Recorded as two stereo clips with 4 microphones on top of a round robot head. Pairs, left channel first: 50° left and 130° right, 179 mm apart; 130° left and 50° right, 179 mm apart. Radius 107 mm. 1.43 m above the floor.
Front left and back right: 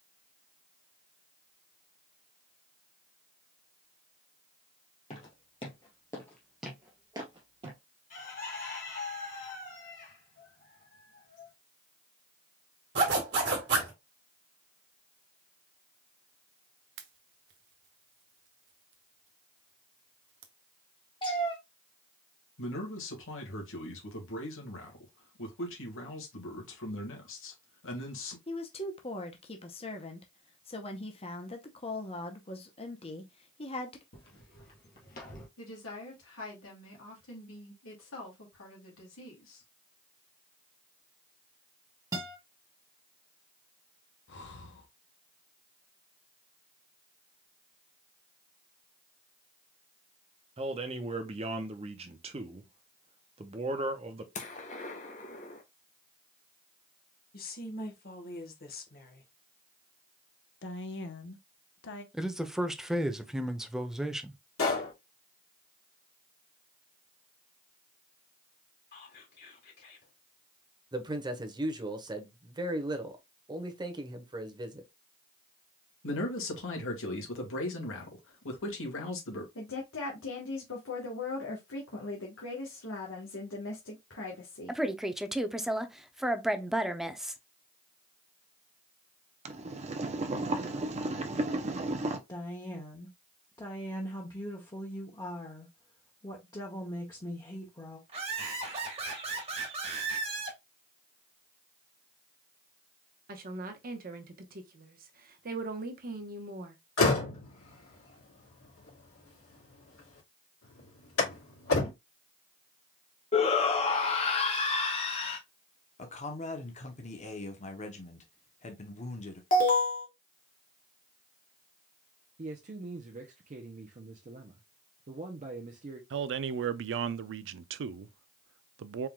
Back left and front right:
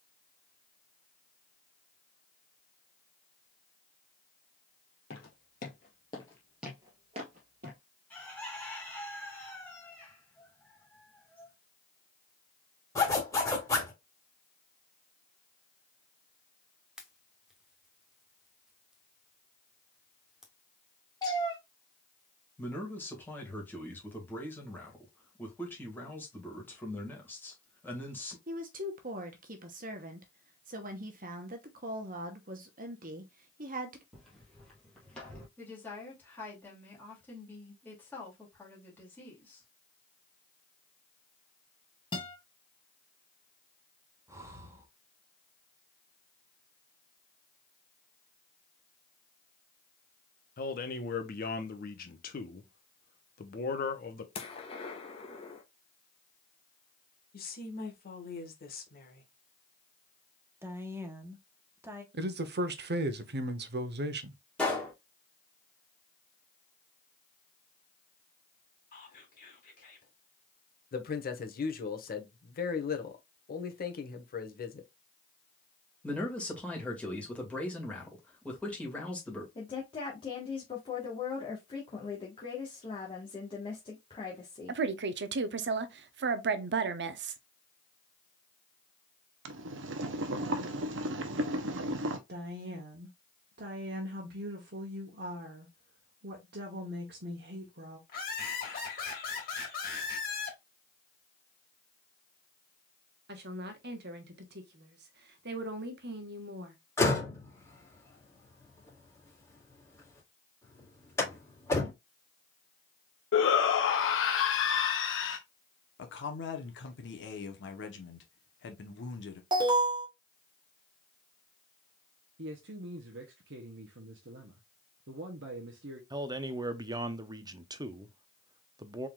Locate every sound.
5.1 s footsteps: 105° left, 2.5 m; by 7.8 s 75° right, 2 m
8.1 s a bird: 50° left, 1.4 m
12.9 s a zipper: 160° right, 1.7 m
17.0 s a pop: 140° right, 1.0 m
21.2 s a cat meowing: 85° left, 1.0 m
22.6 s a man speaking: 50° left, 2.0 m
28.5 s a woman speaking: 5° right, 0.7 m
34.1 s footsteps: 40° left, 2 m; by 35.5 s 55° left, 1.6 m
35.6 s a woman speaking: 50° left, 2.5 m
42.1 s a guitar: 170° left, 1.4 m
44.3 s breathing: 25° left, 0.9 m
50.6 s a man speaking: 170° left, 0.8 m
54.4 s a gunshot: 85° left, 0.6 m
57.3 s a woman speaking: 90° left, 1.5 m
60.6 s a woman speaking: 25° left, 1.0 m
62.1 s a man speaking: 40° right, 0.8 m
64.6 s a pop: 45° left, 2 m
68.9 s whispering: 85° left, 3 m
70.9 s a man speaking: 165° left, 1.0 m
76.0 s a man speaking: 45° left, 2 m
79.5 s a woman speaking: 65° left, 1.2 m
84.7 s a woman speaking: 40° right, 0.6 m
89.5 s boiling: 75° right, 0.7 m
92.3 s a woman speaking: 20° right, 1.0 m
98.1 s laughter: 170° left, 1.9 m
103.3 s a woman speaking: 85° right, 1.0 m
107.0 s a door slam: 55° left, 2.5 m
113.3 s a shout: 110° left, 0.6 m
116.0 s a man speaking: 105° left, 1.0 m
119.5 s an alarm: 15° left, 1.7 m
122.4 s a man speaking: 80° right, 0.7 m
126.1 s a man speaking: 120° right, 0.5 m